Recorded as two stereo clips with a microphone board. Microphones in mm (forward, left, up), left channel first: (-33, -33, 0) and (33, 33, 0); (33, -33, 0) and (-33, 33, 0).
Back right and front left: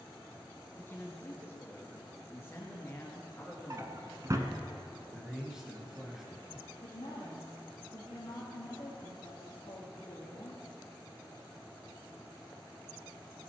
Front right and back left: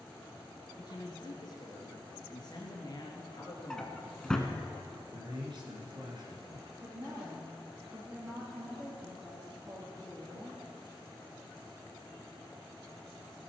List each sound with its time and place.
0.8 s a man speaking: 75° right, 2.5 m
3.7 s a drawer: 30° left, 1.0 m
5.1 s a man speaking: 130° left, 2.5 m
6.8 s a woman speaking: 175° right, 3.5 m